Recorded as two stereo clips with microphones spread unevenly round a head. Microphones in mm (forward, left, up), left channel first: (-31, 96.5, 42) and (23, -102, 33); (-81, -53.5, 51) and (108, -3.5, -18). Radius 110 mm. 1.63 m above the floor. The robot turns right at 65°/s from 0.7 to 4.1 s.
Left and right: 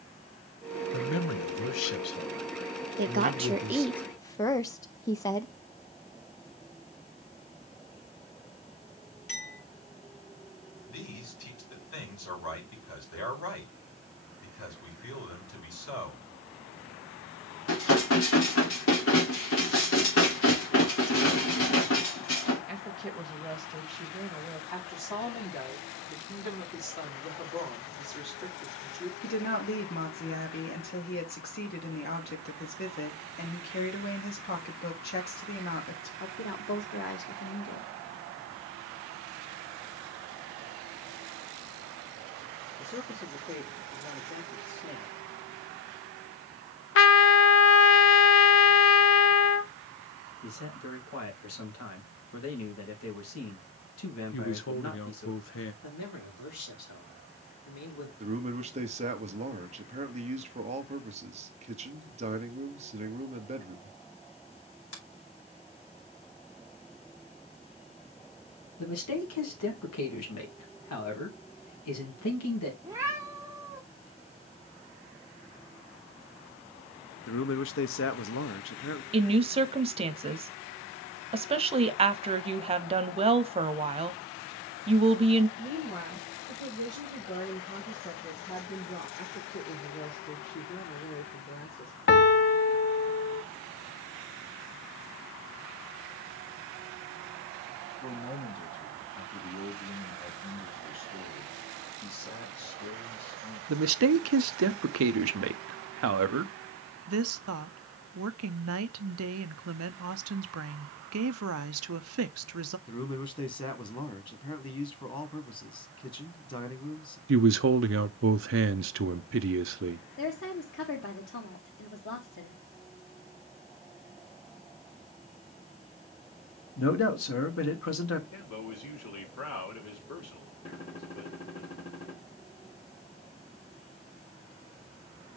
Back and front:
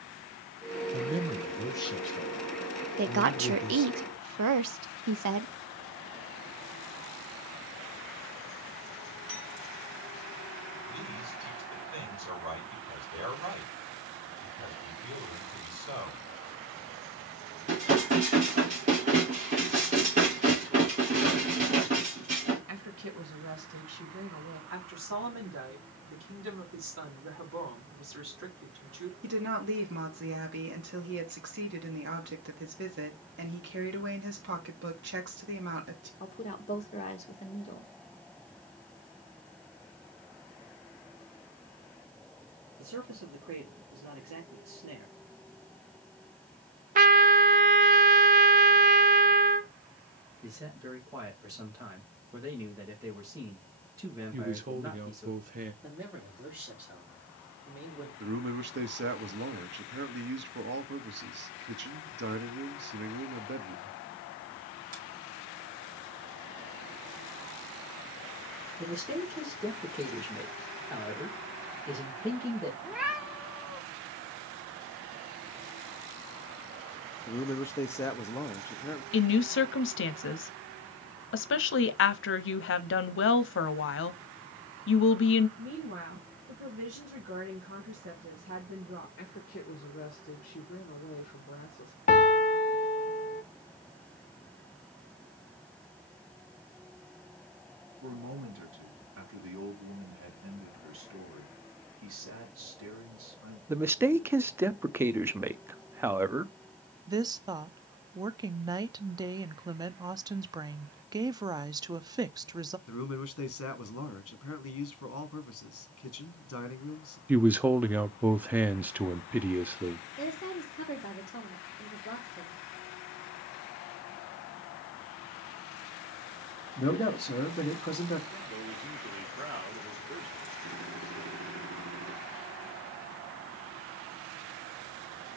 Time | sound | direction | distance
0.9 | a man speaking | 70° left | 1.1 m
3.0 | a woman speaking | 40° right | 0.6 m
9.3 | a clink | 50° left | 4.5 m
10.9 | a man speaking | 80° left | 5.5 m
17.7 | dishes clattering | 80° left | 3 m
22.7 | a woman speaking | 15° left | 2.5 m
24.7 | a woman speaking | 45° left | 4 m
29.2 | a woman speaking | 60° left | 2.5 m
36.2 | a woman speaking | 140° left | 1.5 m
42.8 | a man speaking | 30° left | 4.5 m
47.0 | a trumpet | 75° left | 0.8 m
50.4 | a man speaking | 90° left | 2.5 m
54.3 | a man speaking | 75° left | 1.1 m
55.8 | a man speaking | 100° left | 3 m
58.2 | a man speaking | 15° right | 1.3 m
64.9 | a finger snap | 75° left | 5 m
68.8 | a man speaking | 95° left | 2.5 m
72.8 | a cat meowing | 135° right | 0.9 m
77.3 | a man speaking | 125° left | 0.7 m
79.1 | a woman speaking | 140° right | 0.8 m
85.6 | a woman speaking | 50° left | 3 m
89.2 | a woman speaking | 150° left | 1.5 m
92.1 | a piano | 145° left | 0.8 m
98.0 | a man speaking | 40° left | 3 m
103.7 | a man speaking | 60° right | 0.6 m
107.1 | a woman speaking | 65° right | 0.5 m
112.9 | a man speaking | 175° left | 1.4 m
117.3 | a man speaking | 85° right | 0.6 m
120.2 | a woman speaking | 135° left | 1.5 m
126.8 | a man speaking | 130° left | 1.2 m
128.3 | a man speaking | 90° left | 3.5 m
130.7 | a gunshot | 40° left | 3.5 m